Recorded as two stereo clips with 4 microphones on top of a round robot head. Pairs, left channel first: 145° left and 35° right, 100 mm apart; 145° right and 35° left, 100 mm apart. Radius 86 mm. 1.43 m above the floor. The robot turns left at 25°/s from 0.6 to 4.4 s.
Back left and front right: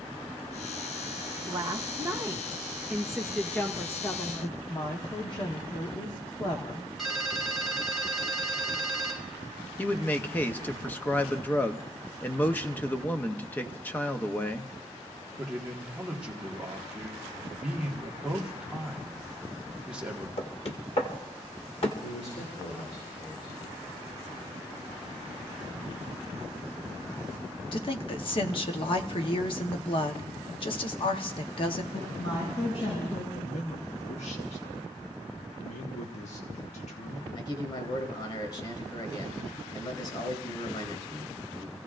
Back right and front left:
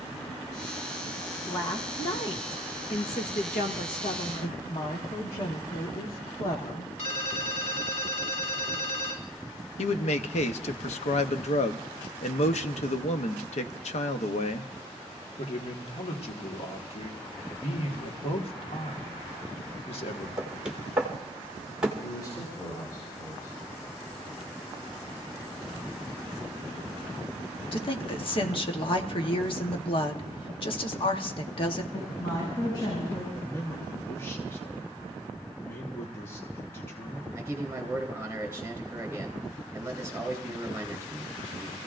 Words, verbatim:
Last night, insisted Jumper stubbornly. Michael Jumper is clever. He would make haste to prescribe a drug and motion to the woman to take the child away. But an intelligible object, being of both kinds, is everything. It was simpler, I suppose. To think that sin should lie for years in the blood, just as arsenic does it. Michael Jumper. Women worship him. Greenwood will submit to treatment. I give you my word of honor it shan't occur again, and let this always be a reminder to you.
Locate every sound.
1.5 s a woman speaking: 85° right, 0.9 m; by 4.6 s 160° right, 0.9 m
4.4 s a woman speaking: 170° right, 1.2 m
7.0 s a ringtone: 125° right, 2 m
9.8 s a man speaking: 145° right, 0.8 m
15.4 s a man speaking: 115° right, 1.6 m
20.4 s knocking: 120° left, 1.8 m
22.0 s a man speaking: 160° left, 3.5 m
27.7 s a woman speaking: straight behind, 1.1 m
31.9 s a woman speaking: 165° left, 5.5 m
33.3 s a man speaking: 150° left, 1.5 m
37.4 s a man speaking: 105° left, 3.5 m